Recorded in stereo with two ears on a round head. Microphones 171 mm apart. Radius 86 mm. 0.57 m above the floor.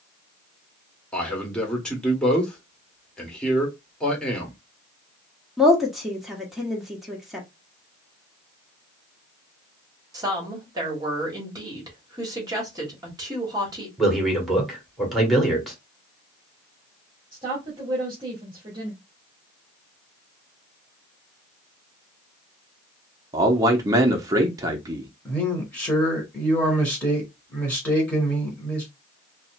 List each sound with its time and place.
1.1 s a man speaking: 5° left (ahead or behind), 1.4 m
5.6 s a woman speaking: centre (ahead or behind), 1.2 m
10.1 s a woman speaking: 20° right (ahead or behind), 1.7 m
14.0 s a man speaking: centre (ahead or behind), 1.8 m
17.3 s a woman speaking: 25° right (ahead or behind), 2.0 m
23.3 s a man speaking: 20° right (ahead or behind), 0.7 m
25.2 s a man speaking: 5° left (ahead or behind), 2.0 m